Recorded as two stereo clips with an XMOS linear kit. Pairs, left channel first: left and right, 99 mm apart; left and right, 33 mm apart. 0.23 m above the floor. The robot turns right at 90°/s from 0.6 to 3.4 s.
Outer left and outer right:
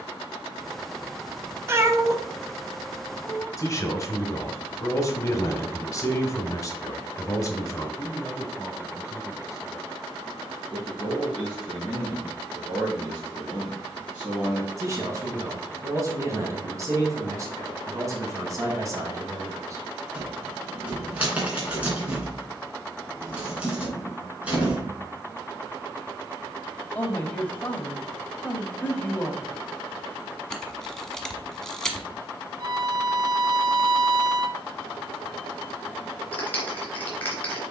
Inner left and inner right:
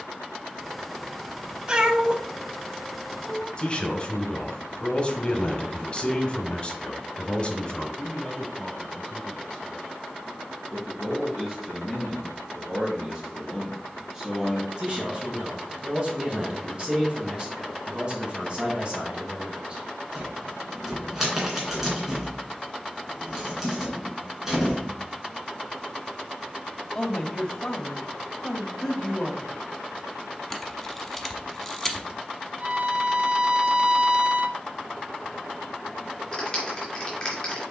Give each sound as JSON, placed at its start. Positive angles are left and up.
{"t": 1.7, "sound": "a cat meowing", "side_deg": -25, "distance_m": 0.8}
{"t": 3.6, "sound": "a man speaking", "side_deg": 30, "distance_m": 1.3}
{"t": 8.0, "sound": "a man speaking", "side_deg": 30, "distance_m": 1.6}
{"t": 10.7, "sound": "a man speaking", "side_deg": -10, "distance_m": 4.0}
{"t": 14.8, "sound": "a man speaking", "side_deg": -35, "distance_m": 2.0}
{"t": 20.1, "sound": "a cupboard door", "side_deg": -15, "distance_m": 2.5}
{"t": 26.9, "sound": "a man speaking", "side_deg": 15, "distance_m": 1.1}
{"t": 30.5, "sound": "a camera shutter", "side_deg": 5, "distance_m": 1.0}
{"t": 32.6, "sound": "a violin", "side_deg": -50, "distance_m": 0.7}
{"t": 36.3, "sound": "a clap", "side_deg": 20, "distance_m": 3.0}